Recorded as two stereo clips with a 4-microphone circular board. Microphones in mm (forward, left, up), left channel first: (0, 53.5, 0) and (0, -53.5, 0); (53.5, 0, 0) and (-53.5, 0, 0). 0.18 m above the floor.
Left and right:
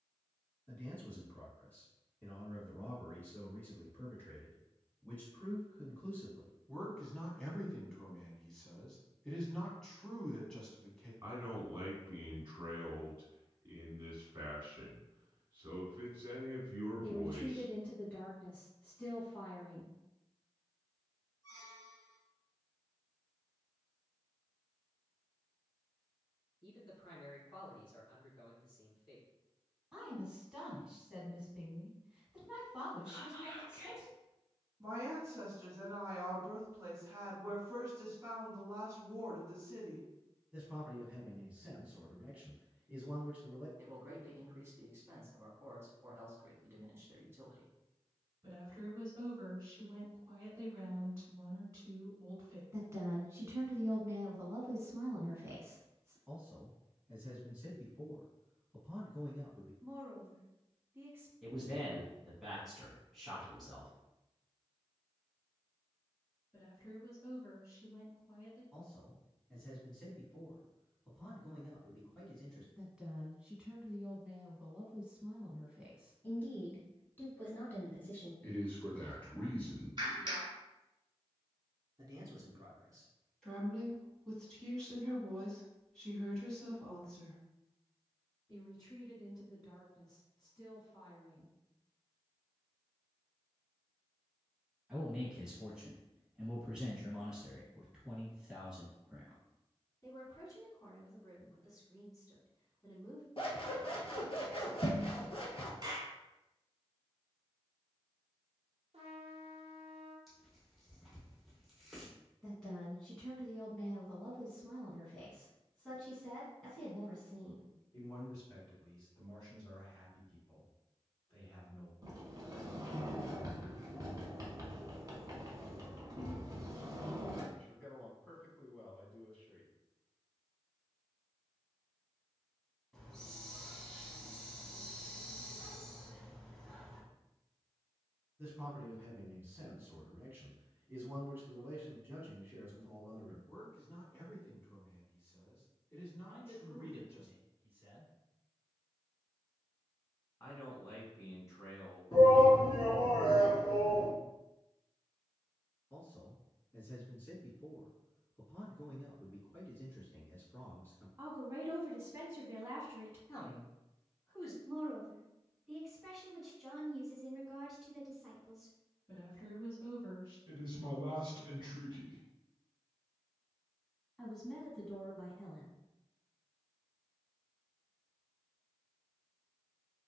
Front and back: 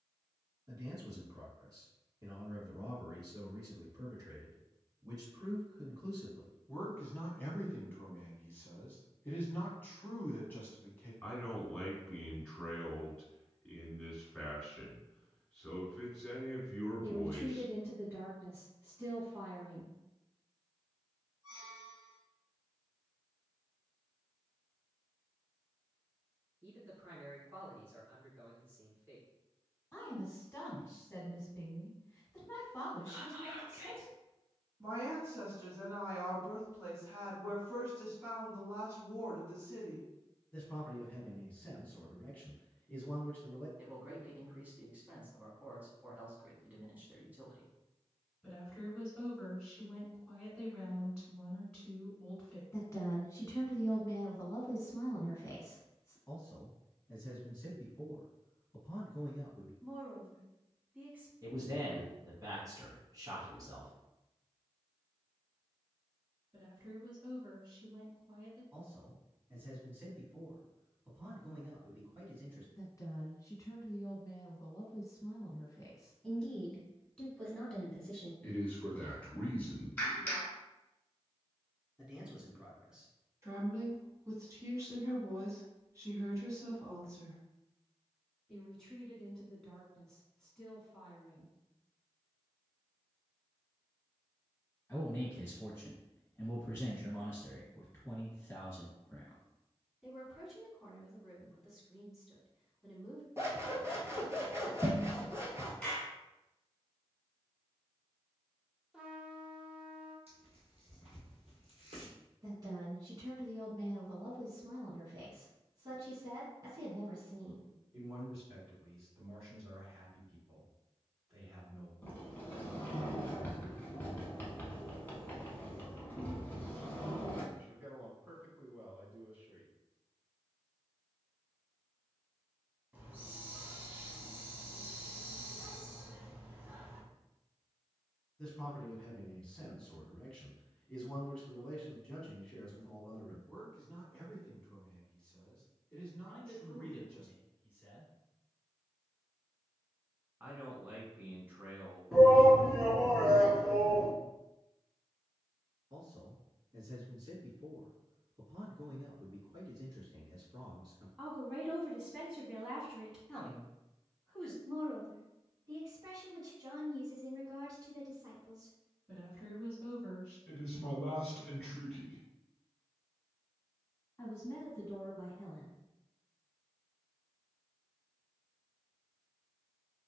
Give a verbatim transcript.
A dance was in progress, in honor of the robbery so recently perpetrated, which proved conclusively Work is not everything to a man, he says. It is not true that justification. I don't like being trailed in this fashion. So if it's any of your He boys... retreated into the darkness, still firing. Even the primary qualities are undergoing the same fate. "I am astonished," said Miss Bingley, "that my father should have been consented." "My ancestors and I our birthplace had where first is found the last ward of the city." This property of having a sense or direction is one which the relation... It will greatly increase the expense of our ports, or else greatly diminish their utility. But after it was over, she went quietly round to one or two old faithfuls. That done, she turned to the old man with a lovely smile on her face. Also, as has been said before, upon going out with the... Moreover, the ex... It was then that Baxter shot himself. But after it was over, she went quietly... Also, as has been said before, upon going out would be quite as interesting... That done, she turned to the old man with a lovely smile on her face. Indeed, Duke was not in a position... It is for that reason... A dance was in progress. Trembling, with tears in her voice, she heard herself answer. They retreated into the darkness, still firing. "I will make his fortune, and will present your monastery with twenty thousand crowns." They were approaching the corner of the room where the screen stood, when a movement... That done, she turned to the old man with a lovely smile on her face. Such, he said, as he had never seen. "In one respect, at least, the Martians are a happy people. They have no..." We shall get along perfectly well, I do assure you. This property of having a sense or direction is one which the relation of judging shares with all other... Work is not everything to a man, he says. It is not Mind true read it to me, he said. I don't like being trailed. Also, as has been said before, upon going out would be quite as interesting as frogs come... I'll go right over to Spencerville after it. Tell me, who's... Moreover, the expression which John uses in regard to the disciples... But after it was over... It is my last entreaty. I was met at the door by Ellen.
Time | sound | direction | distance
0.7 | a man speaking | 150° left | 2.0 m
6.7 | a man speaking | 15° left | 1.0 m
11.2 | a man speaking | 60° right | 1.8 m
17.0 | a woman speaking | 150° left | 1.3 m
21.4 | a squeak | 140° left | 1.4 m
26.6 | a man speaking | 115° left | 1.7 m
29.9 | a woman speaking | 15° right | 1.7 m
33.1 | whispering | 130° left | 1.3 m
34.8 | a woman speaking | 135° right | 1.6 m
40.5 | a man speaking | 45° right | 1.2 m
43.8 | a man speaking | 125° right | 1.1 m
48.4 | a woman speaking | 75° right | 1.8 m
52.7 | a woman speaking | 45° right | 1.3 m
56.3 | a man speaking | 20° right | 1.4 m
59.8 | a woman speaking | 125° right | 1.1 m
61.4 | a man speaking | straight behind | 1.2 m
66.5 | a woman speaking | 140° left | 2.0 m
68.7 | a man speaking | 160° left | 1.6 m
72.8 | a woman speaking | 15° right | 1.4 m
76.2 | a woman speaking | 70° left | 1.0 m
78.4 | a man speaking | 45° left | 1.0 m
80.0 | a clap | 70° right | 1.2 m
82.0 | a man speaking | 105° right | 1.2 m
83.4 | a woman speaking | 170° left | 1.6 m
88.5 | a woman speaking | 85° left | 1.9 m
94.9 | a man speaking | 15° right | 1.4 m
100.0 | a woman speaking | 100° left | 1.7 m
103.4 | scissors | 115° left | 0.7 m
105.8 | a clap | 75° right | 1.2 m
108.9 | a trumpet | 95° right | 0.9 m
110.3 | tearing paper | straight behind | 1.5 m
112.4 | a woman speaking | 170° left | 1.2 m
117.9 | a man speaking | 115° left | 1.9 m
122.0 | a sliding door | 60° right | 0.8 m
127.5 | a man speaking | 145° left | 1.1 m
132.9 | a hiss | 160° left | 0.7 m
138.4 | a man speaking | 65° right | 1.1 m
143.4 | a man speaking | 70° left | 1.7 m
146.3 | a man speaking | 50° right | 1.7 m
150.4 | a man speaking | 120° left | 1.2 m
152.1 | a shout | 100° left | 1.8 m
155.9 | a man speaking | 150° left | 1.9 m
161.2 | a woman speaking | 105° right | 1.0 m
163.3 | a man speaking | 80° left | 1.2 m
164.7 | a woman speaking | straight behind | 1.4 m
169.1 | a woman speaking | 120° left | 1.6 m
170.5 | a man speaking | 80° right | 1.6 m
174.2 | a woman speaking | 5° left | 1.4 m